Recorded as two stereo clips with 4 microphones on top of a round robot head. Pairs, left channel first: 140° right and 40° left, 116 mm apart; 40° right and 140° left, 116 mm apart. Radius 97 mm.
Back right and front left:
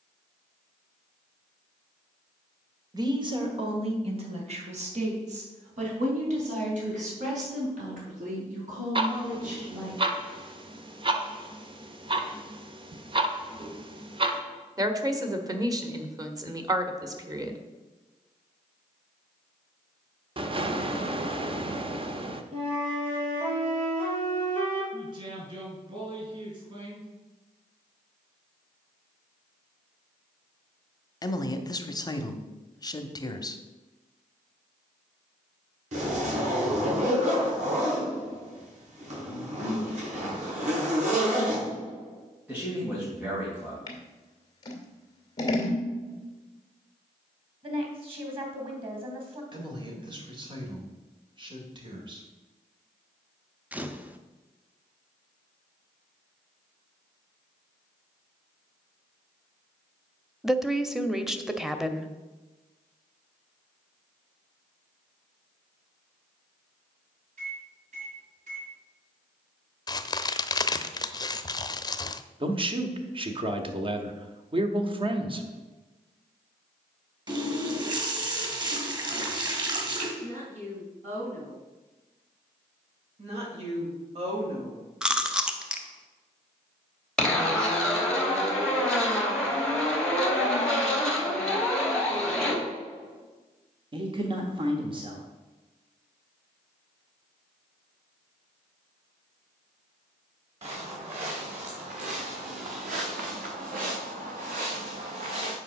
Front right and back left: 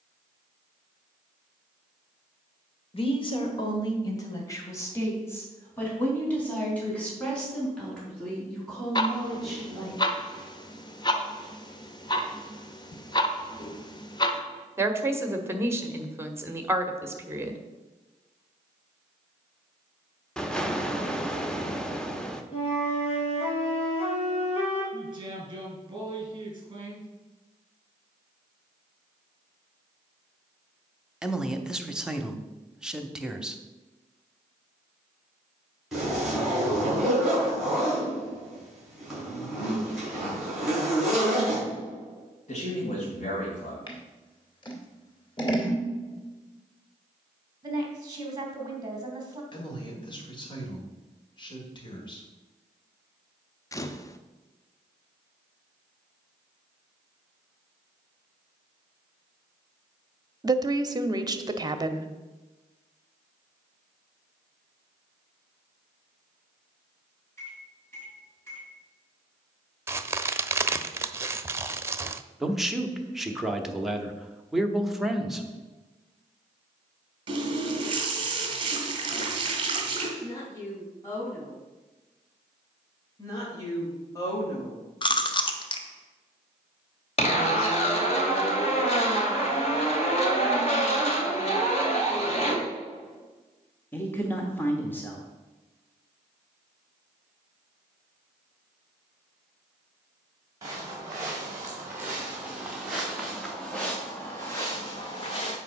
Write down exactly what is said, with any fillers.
These are only intellectual states, but when you desire to express them outwardly, you call knowledge life. There are traces of Phoenician influence in the art of this period. "You damn young bully," he exclaimed. Emily, at this recital, shed tears. The shooting was very close. The next, she was at the windows and the sun. Emily, at this recital, shed tears. The three soon reached the cabin. "Don't shoot," she cried to the latter. "We are both friends." "Not you. Oh, no." "Not you. Oh, no." He could not find himself.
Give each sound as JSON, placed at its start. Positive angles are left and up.
{"t": 2.9, "sound": "a woman speaking", "azimuth_deg": -10, "distance_m": 1.9}
{"t": 8.9, "sound": "ticking", "azimuth_deg": 5, "distance_m": 1.1}
{"t": 14.8, "sound": "a woman speaking", "azimuth_deg": 80, "distance_m": 1.4}
{"t": 20.4, "sound": "an explosion", "azimuth_deg": 40, "distance_m": 1.0}
{"t": 22.5, "sound": "a flute", "azimuth_deg": 0, "distance_m": 3.0}
{"t": 24.9, "sound": "a man speaking", "azimuth_deg": 85, "distance_m": 4.0}
{"t": 31.2, "sound": "a man speaking", "azimuth_deg": -145, "distance_m": 1.1}
{"t": 35.9, "sound": "a zipper", "azimuth_deg": 50, "distance_m": 5.0}
{"t": 42.5, "sound": "a man speaking", "azimuth_deg": -35, "distance_m": 3.0}
{"t": 43.9, "sound": "scissors", "azimuth_deg": -85, "distance_m": 2.5}
{"t": 47.6, "sound": "a woman speaking", "azimuth_deg": 80, "distance_m": 3.0}
{"t": 49.5, "sound": "a man speaking", "azimuth_deg": 0, "distance_m": 2.5}
{"t": 53.7, "sound": "a camera shutter", "azimuth_deg": -20, "distance_m": 0.9}
{"t": 60.4, "sound": "a woman speaking", "azimuth_deg": 125, "distance_m": 0.9}
{"t": 67.4, "sound": "a microwave", "azimuth_deg": 30, "distance_m": 5.0}
{"t": 69.9, "sound": "a crack", "azimuth_deg": -170, "distance_m": 0.7}
{"t": 72.4, "sound": "a man speaking", "azimuth_deg": 50, "distance_m": 1.2}
{"t": 77.3, "sound": "a running tap", "azimuth_deg": 95, "distance_m": 1.7}
{"t": 80.2, "sound": "a woman speaking", "azimuth_deg": 30, "distance_m": 4.5}
{"t": 83.2, "sound": "a woman speaking", "azimuth_deg": 20, "distance_m": 3.0}
{"t": 85.0, "sound": "chewing", "azimuth_deg": -40, "distance_m": 1.1}
{"t": 87.2, "sound": "a zipper", "azimuth_deg": -55, "distance_m": 3.0}
{"t": 93.9, "sound": "a man speaking", "azimuth_deg": 25, "distance_m": 1.3}
{"t": 100.6, "sound": "footsteps", "azimuth_deg": 75, "distance_m": 3.0}